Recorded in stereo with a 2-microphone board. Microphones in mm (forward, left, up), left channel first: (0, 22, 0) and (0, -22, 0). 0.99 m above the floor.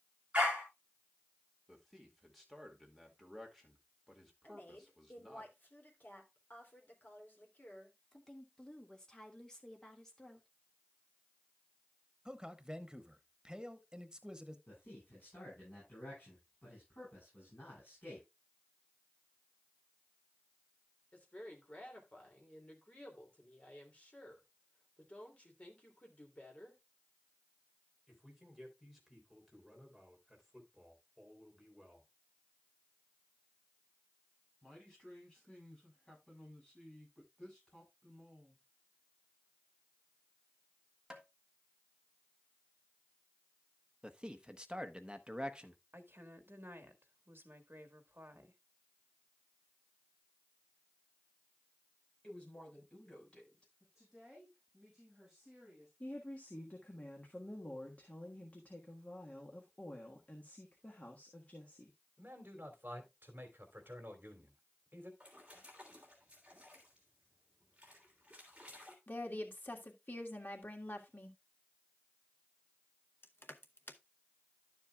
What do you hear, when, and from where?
0.3 s a dog barking: 35° right (ahead or behind), 4.5 m
1.7 s a man speaking: 5° left (ahead or behind), 2 m
4.4 s a woman speaking: 50° left (ahead or behind), 3 m
8.1 s a woman speaking: 15° left (ahead or behind), 1.8 m
12.2 s a man speaking: 15° right (ahead or behind), 0.9 m
14.7 s a man speaking: 50° left (ahead or behind), 8.5 m
21.1 s a woman speaking: 30° left (ahead or behind), 3 m
28.1 s a man speaking: centre (ahead or behind), 3.5 m
34.6 s a man speaking: 20° left (ahead or behind), 7.5 m
41.1 s tapping: 15° right (ahead or behind), 1.7 m
44.0 s a man speaking: 20° right (ahead or behind), 1.0 m
45.9 s a woman speaking: 60° right (ahead or behind), 1.6 m
52.2 s a woman speaking: 25° left (ahead or behind), 5 m
53.8 s a woman speaking: 5° right (ahead or behind), 5.5 m
56.0 s a woman speaking: 35° left (ahead or behind), 1.5 m
62.2 s a man speaking: 50° right (ahead or behind), 3 m
65.2 s a splash: 30° right (ahead or behind), 3 m
69.1 s a woman speaking: 55° left (ahead or behind), 1.6 m
73.2 s crushing: 60° left (ahead or behind), 0.8 m